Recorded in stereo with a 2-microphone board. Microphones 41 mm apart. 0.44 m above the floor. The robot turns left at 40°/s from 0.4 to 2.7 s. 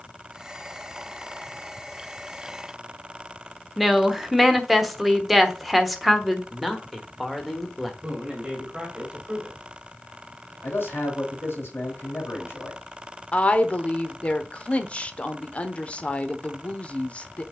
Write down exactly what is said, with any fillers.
No, manifestly, death has covered. Not a farthing left. Moon and Davy Crockett to prove it. Let us have what the businessman can never enjoy. I believe they're clinched on the underside of the Woozy's thick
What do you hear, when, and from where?
3.8 s a woman speaking: centre (ahead or behind), 1.0 m
6.5 s a man speaking: centre (ahead or behind), 1.4 m
8.0 s a man speaking: 25° right (ahead or behind), 2.5 m
10.6 s a man speaking: 70° left (ahead or behind), 2 m
13.3 s a woman speaking: 30° left (ahead or behind), 0.9 m